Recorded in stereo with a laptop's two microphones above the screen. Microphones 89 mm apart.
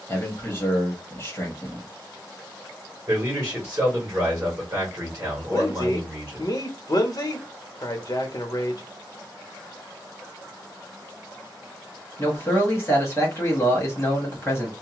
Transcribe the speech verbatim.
Heaven preserve and strengthen them. Their leadership seldom dries up a factory town or a mining region. Me? Flimsy? Cried Jack in a rage. No thoroughly satisfactory law is known at the present.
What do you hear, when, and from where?
0.1 s a man speaking: 30° left (ahead or behind), 1.2 m
3.1 s a man speaking: 25° right (ahead or behind), 1.4 m
5.5 s a man speaking: 50° left (ahead or behind), 1.0 m
12.2 s a man speaking: 30° left (ahead or behind), 1.3 m